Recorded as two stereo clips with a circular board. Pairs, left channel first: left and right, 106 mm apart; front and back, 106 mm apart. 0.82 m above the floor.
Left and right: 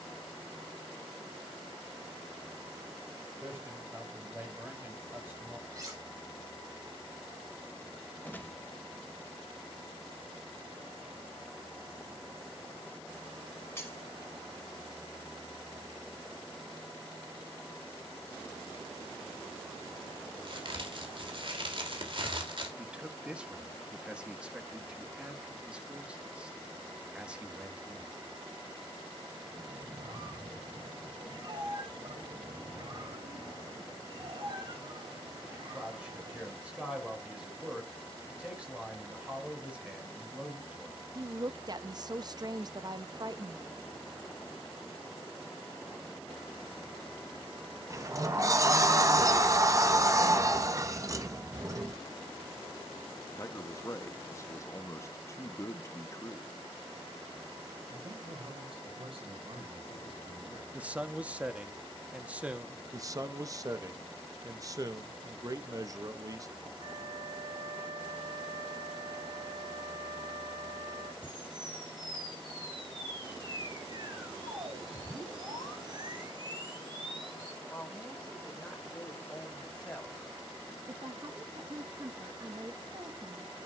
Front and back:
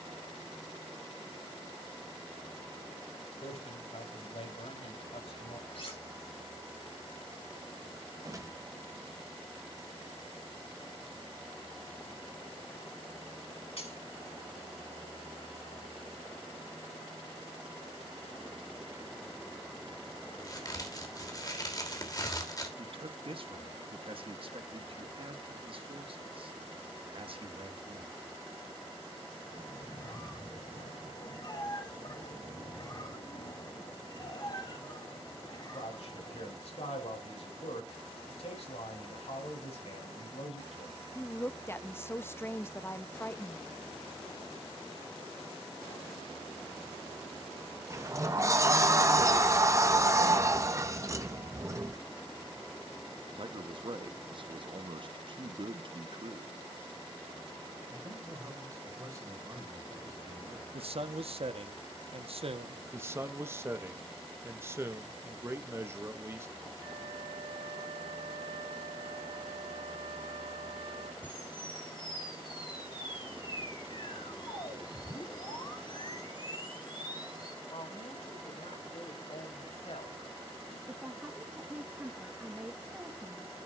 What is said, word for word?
Building that was later on and that's what he took this one because he expected to add to his forces as he went north. Trying to appear in the sky while he's at work, he takes line in the hollow of his hand and blows it for him. He looked at me so strange that I'm frightened. Tiger was right. This was almost too good to be true. I don't know how much the horse and the buggy told us we were. The sun was setting, and soon, the sun was setting, and soon, in great measure at least, While Nancy did not really own himself. If I hadn't kept my temper, I may have killed him.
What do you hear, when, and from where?
3.4 s a man speaking: 20° right, 4.5 m
5.7 s cutlery clinking: 35° right, 4.5 m
8.2 s a whoosh: 150° left, 0.7 m
13.8 s breaking glass: 25° left, 2.5 m
20.4 s a crack: 55° right, 2.5 m
22.8 s a man speaking: 170° right, 1.2 m
29.5 s a squeak: 45° right, 2.5 m
35.5 s a man speaking: 10° right, 4.5 m
41.1 s a woman speaking: 60° right, 0.5 m
47.9 s a sliding door: 130° right, 0.9 m
53.4 s a man speaking: 150° left, 0.7 m
57.9 s a man speaking: 120° right, 5 m
60.7 s a man speaking: 165° right, 0.9 m
62.9 s a man speaking: 125° right, 0.8 m
66.8 s a flute: 140° right, 1.6 m
71.2 s a camera shutter: 45° right, 9 m
77.7 s a woman speaking: 10° left, 4 m
80.9 s a woman speaking: 110° right, 1.1 m